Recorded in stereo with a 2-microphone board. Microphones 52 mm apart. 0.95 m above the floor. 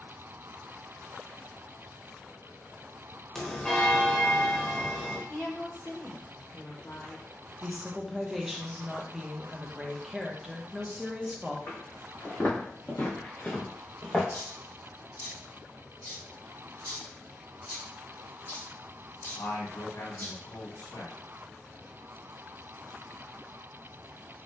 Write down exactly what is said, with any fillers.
I am not singing, he replied. These simple privations not being of a grave character, no serious fault. I broke out into a cold sweat.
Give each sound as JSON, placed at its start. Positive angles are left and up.
{"t": 3.4, "sound": "a bell", "side_deg": 10, "distance_m": 0.8}
{"t": 5.3, "sound": "a woman speaking", "side_deg": 40, "distance_m": 0.8}
{"t": 7.6, "sound": "a woman speaking", "side_deg": -5, "distance_m": 0.6}
{"t": 11.7, "sound": "footsteps", "side_deg": 45, "distance_m": 1.7}
{"t": 14.3, "sound": "a dropped coin", "side_deg": 65, "distance_m": 1.3}
{"t": 19.4, "sound": "a man speaking", "side_deg": 50, "distance_m": 1.8}